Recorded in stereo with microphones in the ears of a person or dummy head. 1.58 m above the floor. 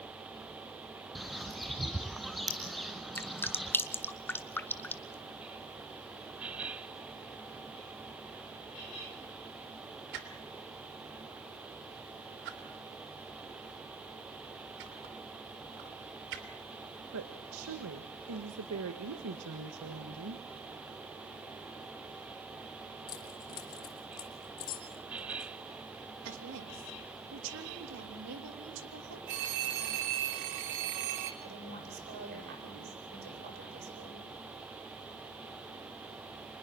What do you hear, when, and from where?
1.1 s a bird: centre (ahead or behind), 0.6 m
3.1 s dripping: 10° left (ahead or behind), 0.8 m
10.1 s a whoosh: 65° right (ahead or behind), 2.5 m
17.1 s a woman speaking: 75° right (ahead or behind), 1.6 m
23.1 s keys jangling: 15° left (ahead or behind), 0.6 m
26.2 s a woman speaking: 65° right (ahead or behind), 3.5 m
29.3 s a phone ringing: 60° right (ahead or behind), 2.5 m
31.4 s a woman speaking: 50° right (ahead or behind), 8 m